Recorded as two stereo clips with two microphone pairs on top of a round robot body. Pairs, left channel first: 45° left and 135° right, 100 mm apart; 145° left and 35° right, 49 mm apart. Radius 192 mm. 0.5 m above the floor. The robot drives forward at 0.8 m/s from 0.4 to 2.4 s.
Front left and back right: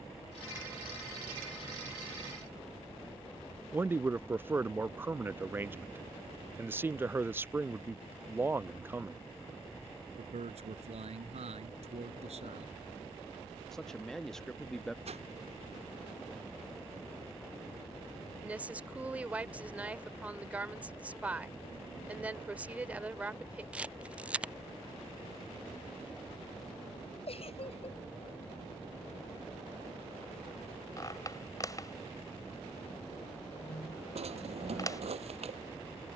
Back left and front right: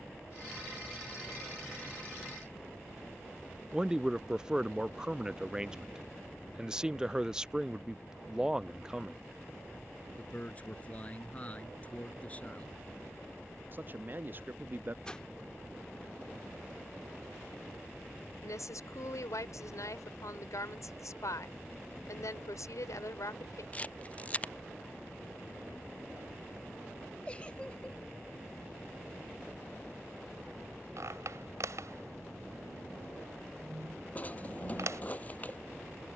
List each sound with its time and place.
3.7 s a man speaking: 90° right
10.2 s a man speaking: 155° right
13.7 s a man speaking: 40° right
15.1 s a whoosh: 140° right
18.4 s a woman speaking: 150° left
23.7 s a camera shutter: 170° left
27.3 s a giggle: 75° left
31.0 s a squeak: 15° right
34.1 s a drawer: 155° right